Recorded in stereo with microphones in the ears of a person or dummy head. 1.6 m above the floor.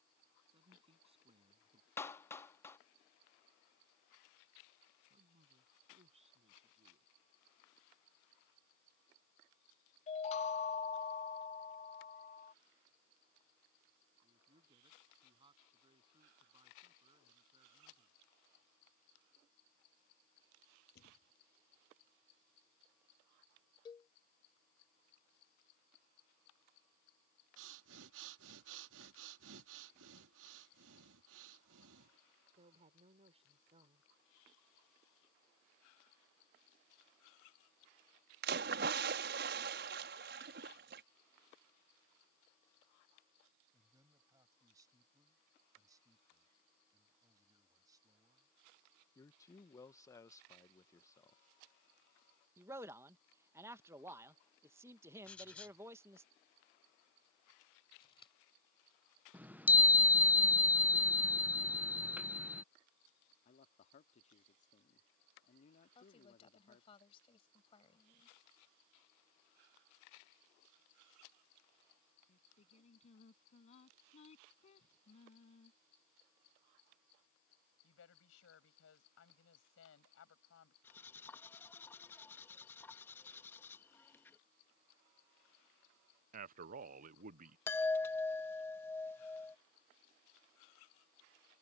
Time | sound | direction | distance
0.5 | a man speaking | 30° right (ahead or behind) | ?
2.0 | a clap | 15° left (ahead or behind) | ?
5.1 | a man speaking | 35° right (ahead or behind) | ?
10.1 | a chime | 40° left (ahead or behind) | ?
14.2 | a man speaking | 25° right (ahead or behind) | ?
20.9 | a thud | 55° left (ahead or behind) | ?
23.9 | a cowbell | 25° left (ahead or behind) | ?
27.6 | breathing | 75° right (ahead or behind) | ?
32.5 | a woman speaking | 30° right (ahead or behind) | ?
38.4 | a splash | 40° right (ahead or behind) | ?
43.7 | a man speaking | 20° right (ahead or behind) | ?
49.1 | a man speaking | 20° left (ahead or behind) | ?
52.6 | a man speaking | 15° right (ahead or behind) | ?
55.2 | writing | 10° left (ahead or behind) | ?
58.0 | scissors | 30° left (ahead or behind) | ?
59.3 | a chime | 10° right (ahead or behind) | ?
63.5 | a man speaking | 40° left (ahead or behind) | ?
66.0 | a woman speaking | 30° left (ahead or behind) | ?
72.3 | singing | 40° left (ahead or behind) | ?
77.8 | a woman speaking | 80° left | ?
80.8 | cutlery clinking | 10° left (ahead or behind) | ?
86.3 | a man speaking | 45° right (ahead or behind) | ?
87.7 | a chime | 10° left (ahead or behind) | ?